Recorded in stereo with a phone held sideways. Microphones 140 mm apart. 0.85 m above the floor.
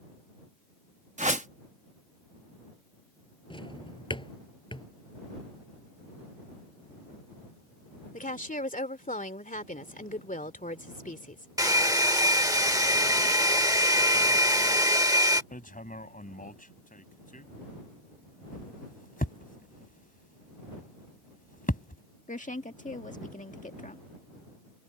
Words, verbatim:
The cashier was overflowing with happiness and goodwill towards his species. Sledgehammer on mulch, take two. Grushenka, too, was beginning to get drunk.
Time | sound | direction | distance
1.2 | a whoosh | 60° right (ahead or behind) | ?
3.5 | a drawer | 35° left (ahead or behind) | ?
8.1 | a woman speaking | 75° left (ahead or behind) | ?
11.6 | a hair dryer | 25° right (ahead or behind) | ?
15.5 | hammering | 85° left | ?
22.3 | a woman speaking | 65° left (ahead or behind) | ?